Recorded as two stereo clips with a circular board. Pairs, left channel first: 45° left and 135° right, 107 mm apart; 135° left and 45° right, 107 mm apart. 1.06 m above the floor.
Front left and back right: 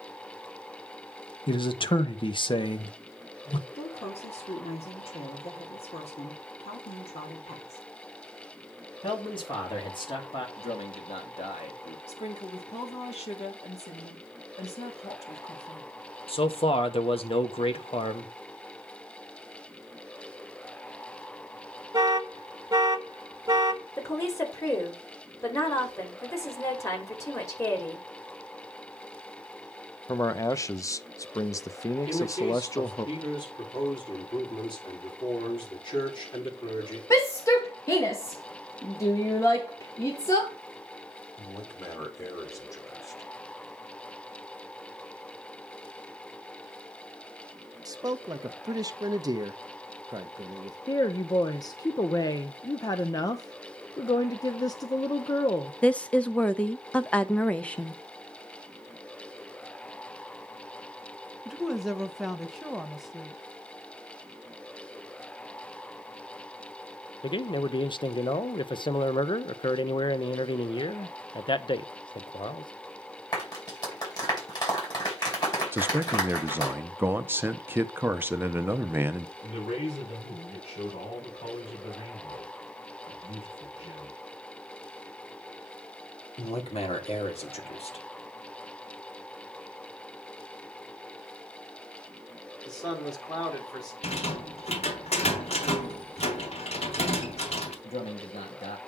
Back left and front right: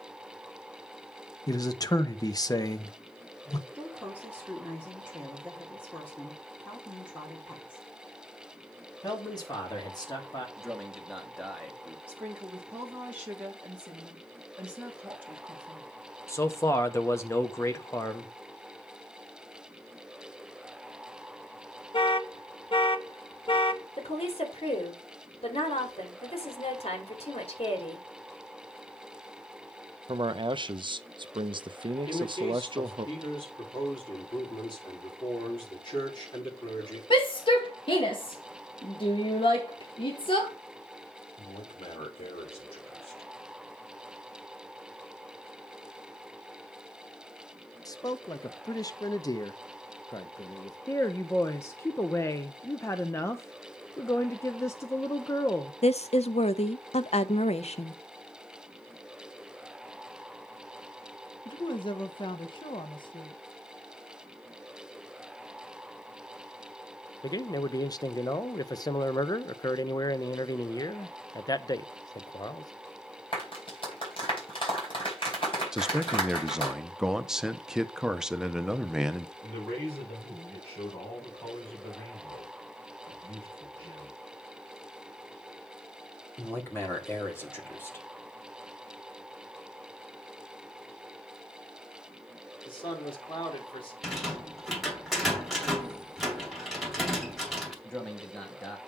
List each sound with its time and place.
1.5 s a man speaking: 80° left, 0.8 m
3.8 s a woman speaking: 60° left, 2.5 m
9.0 s a man speaking: 85° left, 2.5 m
10.6 s a man speaking: 45° left, 2 m
12.1 s a woman speaking: 35° left, 1.5 m
16.3 s a man speaking: 70° left, 1.2 m
21.9 s an alarm: 170° left, 1.1 m
24.0 s a woman speaking: 110° left, 2.5 m
30.1 s a man speaking: 10° right, 0.5 m
32.1 s a man speaking: 90° left, 3.5 m
37.1 s a shout: 105° left, 1.4 m
41.4 s a man speaking: 105° left, 2.5 m
47.9 s a man speaking: straight behind, 0.7 m
50.9 s a woman speaking: 80° left, 0.6 m
55.8 s a woman speaking: 125° left, 0.7 m
61.5 s a woman speaking: 135° left, 0.9 m
67.2 s a man speaking: 85° left, 0.6 m
73.3 s a clap: 95° left, 4.5 m
75.7 s a man speaking: 120° right, 0.6 m
79.4 s a man speaking: 65° left, 4.5 m
86.4 s a man speaking: 65° left, 2.0 m
92.7 s a man speaking: 95° left, 3.5 m
94.0 s a rattle: 45° left, 2 m
97.8 s a man speaking: 55° left, 1.6 m